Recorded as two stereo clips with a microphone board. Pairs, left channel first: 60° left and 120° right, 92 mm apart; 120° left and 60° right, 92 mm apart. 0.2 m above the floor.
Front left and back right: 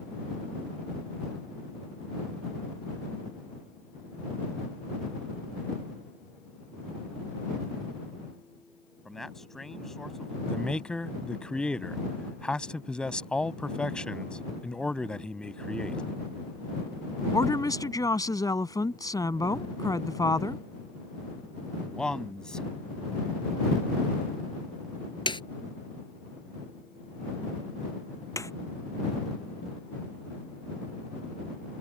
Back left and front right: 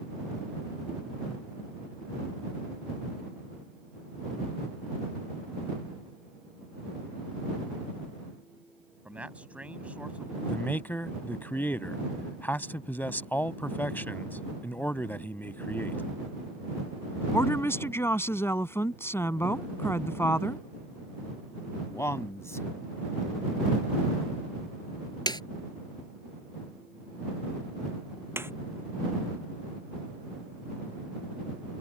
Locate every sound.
9.1 s a man speaking: 20° right
10.5 s a man speaking: 115° left
17.3 s a woman speaking: 70° left
21.9 s a man speaking: 135° left
25.3 s a snare drum: 80° left
28.4 s a snare drum: 5° left